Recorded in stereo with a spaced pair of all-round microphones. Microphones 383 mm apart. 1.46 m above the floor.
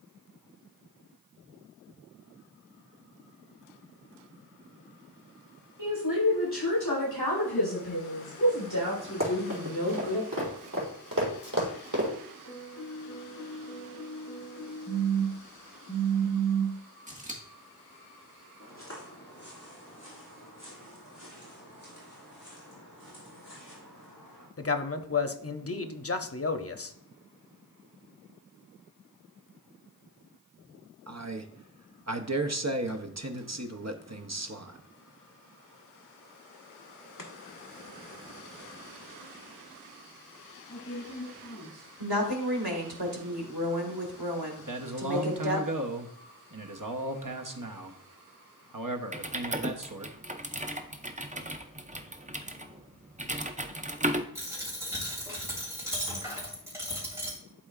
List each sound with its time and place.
5.8 s a woman speaking: 85° left, 4 m; by 10.2 s 60° left (ahead or behind), 6.5 m
9.2 s running footsteps: 55° right (ahead or behind), 3.5 m; by 12.1 s 50° right (ahead or behind), 2 m
12.4 s a piano: 55° left (ahead or behind), 4 m
14.8 s a phone buzzing: 45° left (ahead or behind), 3 m
17.1 s scissors: 20° right (ahead or behind), 1.4 m
18.6 s footsteps: 35° left (ahead or behind), 3 m; by 24.5 s 55° left (ahead or behind), 6 m
24.6 s a man speaking: 35° left (ahead or behind), 0.6 m
31.1 s a man speaking: 45° right (ahead or behind), 0.7 m
37.2 s chopping: 60° left (ahead or behind), 1.1 m
40.7 s a woman speaking: 40° left (ahead or behind), 3 m
42.0 s a woman speaking: 80° right, 1.8 m
44.6 s a man speaking: 55° right (ahead or behind), 0.8 m
49.1 s typing on a keyboard: 20° right (ahead or behind), 0.5 m
54.4 s a dropped coin: 5° right (ahead or behind), 3 m